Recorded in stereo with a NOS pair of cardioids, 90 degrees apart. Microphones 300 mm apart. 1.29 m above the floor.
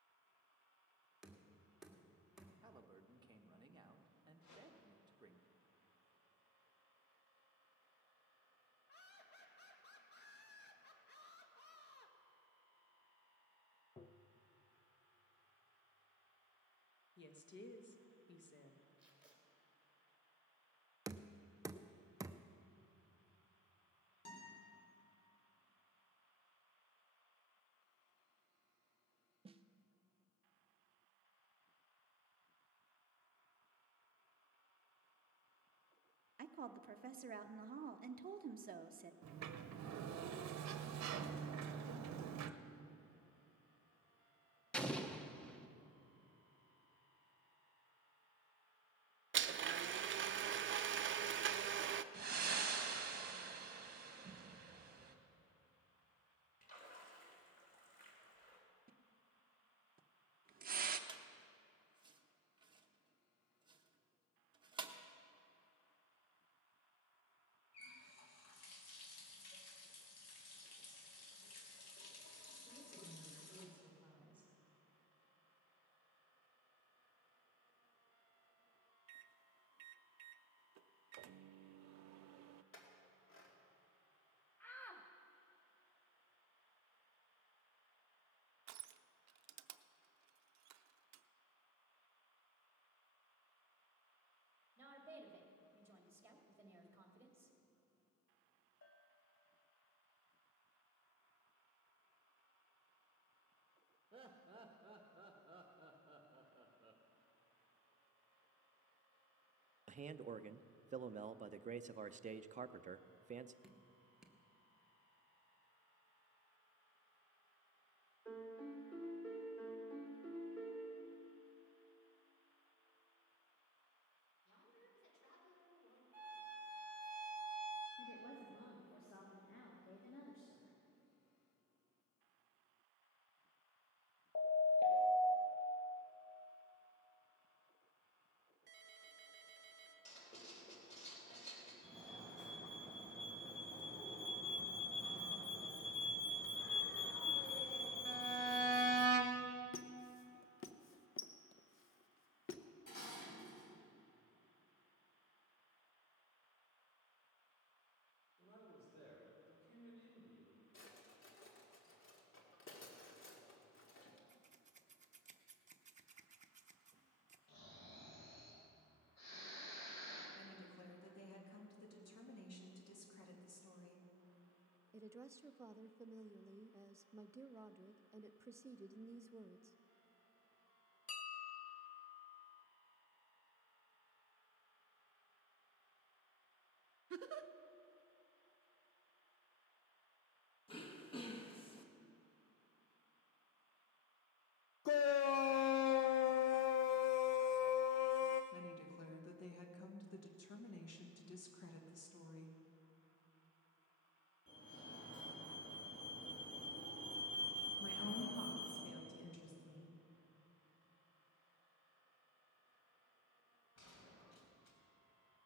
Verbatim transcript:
Halliburton came running out and begged me to bring him. "Yes, 'tis," he said. "I called the professor out in the hall and told him so," said "Not a bit of it," rejoined the scout with an air of confidence. A hand organ, Philomel, by the grace of our stage carpenter, fancy. It addressed her father familiarly as "My dear Roderick," and it proceeded in these words. Many declared that they had come to the determination to discredit the story. My own thoughts failed to interest me.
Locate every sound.
1.2 s knocking: straight ahead, 1.8 m
2.6 s a man speaking: 15° right, 1.1 m
4.4 s a whoosh: 70° left, 2.5 m
8.9 s laughter: 35° left, 1.8 m
14.0 s tapping: 20° left, 0.7 m
17.2 s a woman speaking: 40° left, 1.3 m
19.0 s tape being pulled: 5° right, 3 m
21.1 s knocking: 10° right, 0.5 m
24.2 s a guitar: 55° left, 4 m
29.4 s a snare drum: 20° right, 0.6 m
36.4 s a woman speaking: 30° right, 0.7 m
39.2 s a sliding door: 65° right, 0.8 m
44.7 s an explosion: 5° left, 1.0 m
49.3 s a blender: 40° right, 0.6 m
52.1 s breathing: 30° right, 1.5 m
56.6 s a splash: 30° left, 3.5 m
58.9 s a splash: 30° right, 0.7 m
61.1 s a squeak: 15° right, 1.0 m
67.7 s a running tap: 55° left, 2 m
72.7 s a woman speaking: 5° right, 4.5 m
79.1 s a microwave: 65° right, 0.5 m
82.7 s a clink: 45° left, 2.5 m
84.6 s a shout: 5° left, 0.9 m
88.7 s crushing: 65° right, 0.6 m
94.8 s a woman speaking: 10° right, 2.5 m
98.8 s a bell: 60° left, 1.8 m
104.1 s laughter: 20° right, 1.2 m
109.9 s a man speaking: 25° right, 0.5 m
113.6 s dripping: straight ahead, 1.0 m
118.2 s a piano: 5° left, 2.5 m
124.5 s a woman speaking: 45° left, 4.5 m
126.1 s a violin: 5° right, 4 m
128.0 s a woman speaking: 45° left, 2.5 m
134.3 s a siren: 65° left, 2.5 m
138.7 s a ringtone: 35° right, 1.4 m
140.1 s writing: 25° left, 3.5 m
141.8 s a fire alarm: 5° right, 3 m
148.1 s a violin: 35° right, 1.6 m
149.7 s a squeak: 45° left, 0.8 m
152.9 s dishes clattering: 35° left, 4.5 m
158.4 s a man speaking: 20° left, 4.5 m
160.7 s a drawer: 45° left, 2 m
164.3 s scissors: 25° right, 0.8 m
167.5 s snoring: 60° left, 5 m
170.3 s a woman speaking: 55° left, 3 m
174.9 s a woman speaking: 10° right, 0.5 m
181.1 s a bell: 25° left, 0.7 m
187.1 s a giggle: 50° right, 0.7 m
190.7 s throat clearing: 15° left, 1.3 m
194.8 s a shout: 60° left, 0.6 m
198.5 s a woman speaking: 55° left, 1.5 m
204.5 s a fire alarm: 40° left, 4.5 m
207.8 s a woman speaking: 65° left, 1.6 m
213.8 s a gunshot: 60° left, 3 m